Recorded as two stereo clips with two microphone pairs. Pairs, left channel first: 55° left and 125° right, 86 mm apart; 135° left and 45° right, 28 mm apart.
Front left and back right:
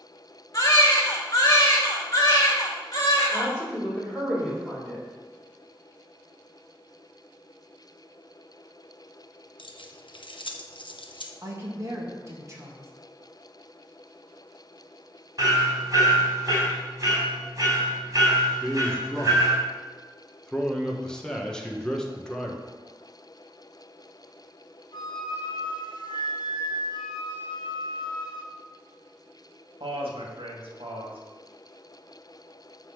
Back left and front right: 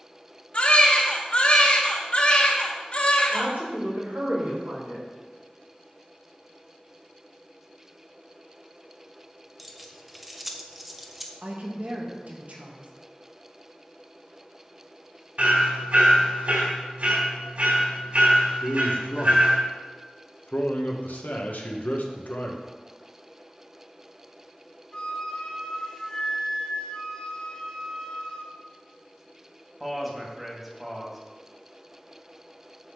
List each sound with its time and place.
0.5 s a baby crying: 100° left, 2 m
3.3 s a woman speaking: 45° right, 4 m
9.6 s keys jangling: 40° left, 0.9 m
11.4 s a woman speaking: 70° right, 2 m
15.4 s hammering: 80° right, 3 m
18.6 s a man speaking: 130° left, 1.4 m
24.9 s a flute: 80° left, 1.6 m
29.8 s a man speaking: 130° right, 1.9 m